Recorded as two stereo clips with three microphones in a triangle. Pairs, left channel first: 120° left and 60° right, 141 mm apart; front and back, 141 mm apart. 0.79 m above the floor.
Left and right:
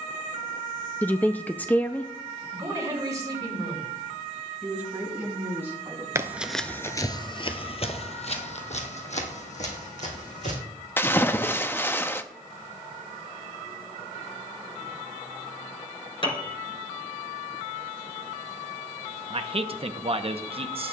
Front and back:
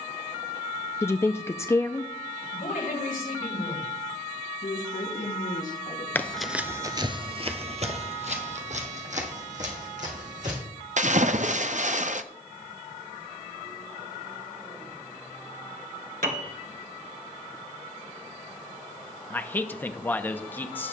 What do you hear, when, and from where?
1.0 s a woman speaking: 50° left, 0.5 m
2.5 s a woman speaking: 5° left, 6 m
4.6 s a woman speaking: 15° left, 5 m
6.2 s running footsteps: 45° right, 0.8 m; by 10.6 s 150° left, 3.5 m
11.0 s a splash: 170° right, 0.6 m
16.2 s a piano: 175° left, 2.5 m
19.3 s a man speaking: 70° right, 0.8 m